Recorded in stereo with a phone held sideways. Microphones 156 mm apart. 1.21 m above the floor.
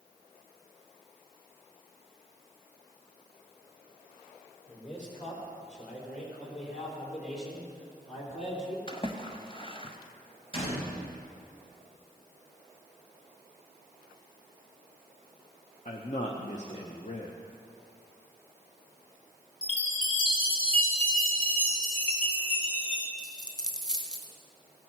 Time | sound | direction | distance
4.7 | a man speaking | 55° left (ahead or behind) | 5.5 m
8.9 | a splash | 35° left (ahead or behind) | 1.1 m
10.5 | a door slam | 35° left (ahead or behind) | 5 m
15.8 | a man speaking | 50° left (ahead or behind) | 1.0 m
19.6 | a chime | 60° left (ahead or behind) | 1.7 m
23.2 | a dropped coin | 25° left (ahead or behind) | 2.5 m